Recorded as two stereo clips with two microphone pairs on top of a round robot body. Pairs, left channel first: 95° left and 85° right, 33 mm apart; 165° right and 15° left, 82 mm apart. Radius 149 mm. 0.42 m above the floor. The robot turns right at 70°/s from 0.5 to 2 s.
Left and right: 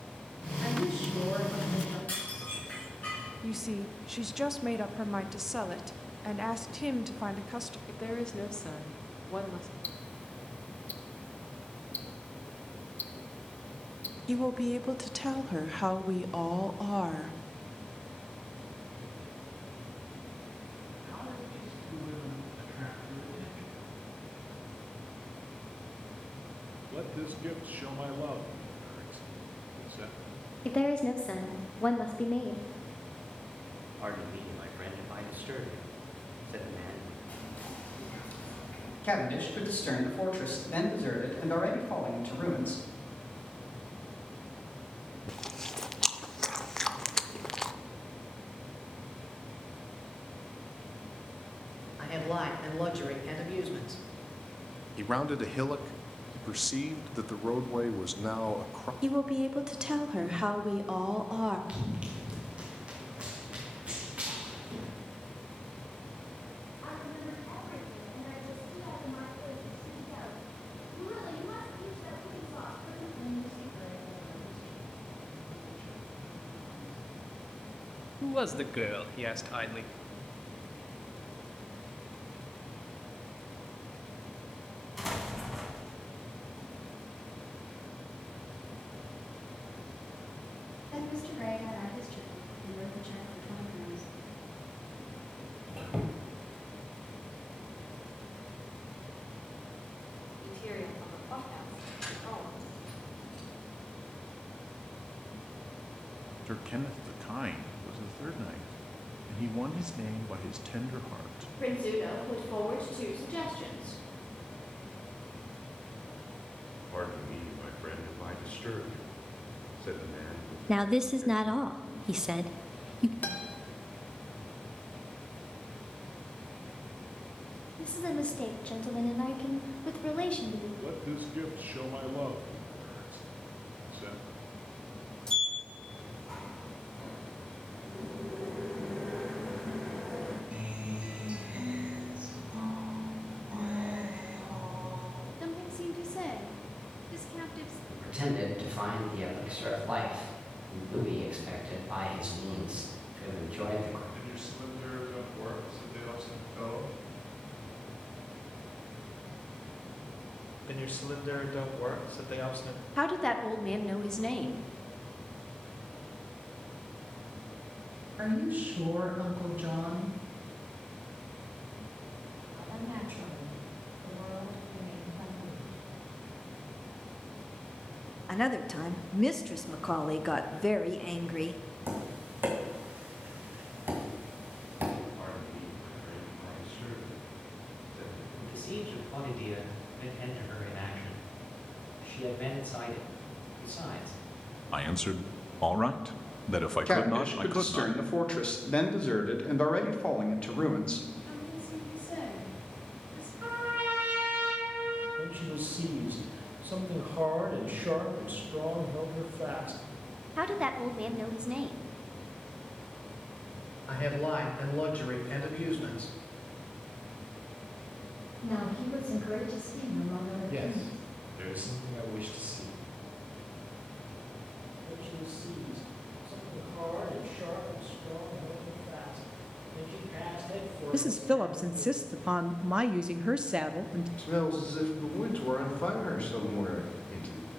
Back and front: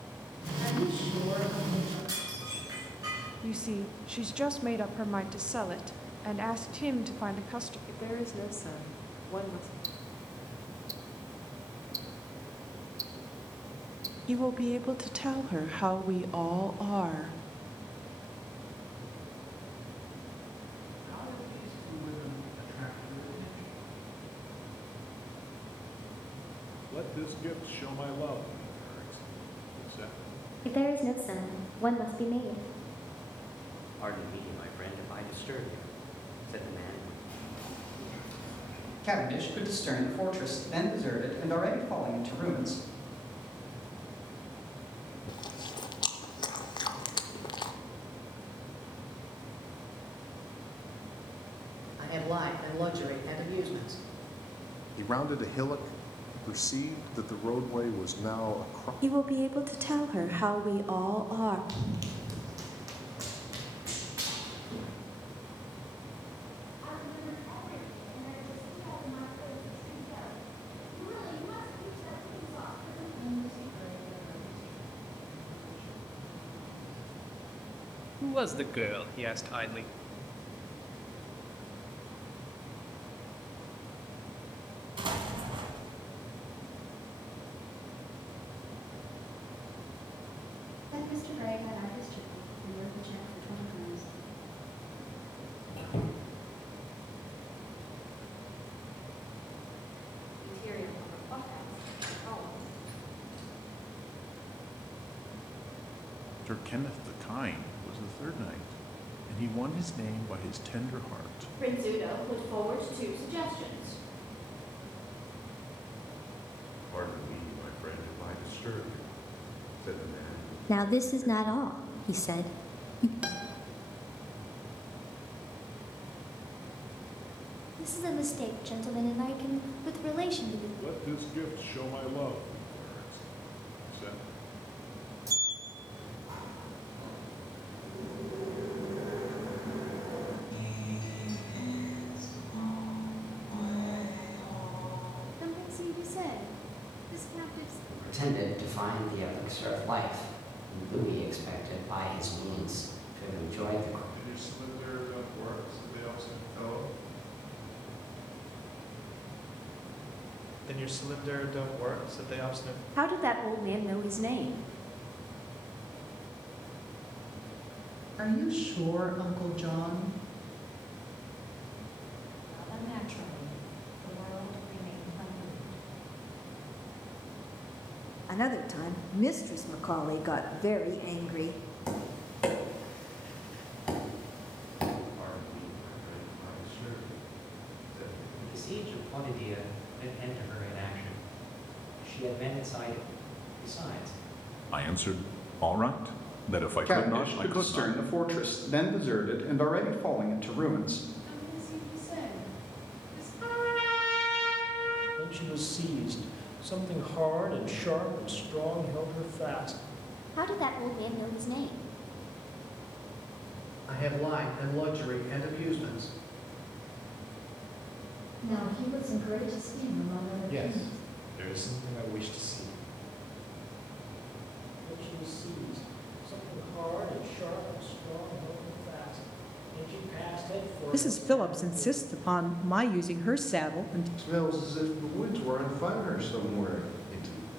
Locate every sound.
0.6 s a woman speaking: 15° right, 6 m; by 2.0 s 80° left, 6 m
2.1 s dishes clattering: 60° left, 5 m
3.4 s a woman speaking: straight ahead, 0.9 m
7.9 s a woman speaking: 135° left, 1.0 m
9.8 s ticking: 60° left, 0.6 m
14.3 s a woman speaking: 25° left, 0.8 m
21.0 s a man speaking: 30° right, 5.5 m
26.9 s a man speaking: 95° right, 1.4 m
30.6 s a woman speaking: 120° left, 1.1 m
34.0 s a man speaking: 95° right, 1.9 m
37.3 s whispering: 120° left, 3 m
39.0 s a man speaking: 105° left, 3.5 m
45.3 s chewing: 165° left, 0.5 m
52.0 s a man speaking: 20° left, 2 m
55.0 s a man speaking: 170° left, 0.9 m
59.0 s a woman speaking: 20° right, 1.3 m
61.7 s running footsteps: 35° right, 0.5 m; by 64.9 s 30° right, 4 m
66.8 s a woman speaking: 120° left, 5 m
73.2 s a woman speaking: 50° left, 6 m
78.2 s a man speaking: 65° left, 0.8 m
85.0 s an explosion: 5° left, 1.3 m
90.9 s a woman speaking: 40° left, 5 m
95.7 s a squeak: 160° right, 1.5 m
100.4 s a woman speaking: 125° left, 3 m
101.8 s keys jangling: 20° left, 5 m
106.5 s a man speaking: 35° right, 0.9 m
111.6 s a woman speaking: 70° left, 2 m
116.9 s a man speaking: 135° left, 2.5 m
120.7 s a woman speaking: 160° right, 0.8 m
123.2 s a guitar: 85° left, 1.6 m
127.8 s a woman speaking: 95° left, 1.7 m
130.8 s a man speaking: 95° right, 1.4 m
135.3 s a sliding door: 35° left, 2.5 m
140.5 s a guitar: 135° right, 1.7 m
145.4 s a woman speaking: 40° left, 1.4 m
147.9 s a man speaking: 30° right, 4 m
154.1 s a man speaking: 10° right, 5.5 m
160.7 s a man speaking: 95° left, 2 m
163.0 s a woman speaking: 35° left, 1.6 m
168.2 s a woman speaking: 60° right, 2.5 m
172.5 s a woman speaking: 80° right, 3.5 m
178.3 s a woman speaking: 150° left, 0.8 m
181.9 s tapping: 85° right, 2 m
185.1 s a man speaking: 70° left, 3.5 m
188.4 s a man speaking: 110° left, 3.5 m
194.7 s a man speaking: 130° left, 1.0 m
196.9 s a man speaking: 120° left, 1.8 m
201.2 s a woman speaking: 110° left, 4 m
203.4 s a trumpet: 85° right, 2.5 m
205.2 s a man speaking: 65° right, 2 m
210.4 s a woman speaking: 145° right, 1.2 m
213.9 s a man speaking: 120° left, 3.5 m
218.4 s a woman speaking: 75° left, 5 m
220.5 s a man speaking: 55° right, 2.5 m
224.8 s a man speaking: 55° right, 2.5 m
230.9 s a woman speaking: 50° right, 0.7 m
234.2 s a man speaking: 110° left, 2.5 m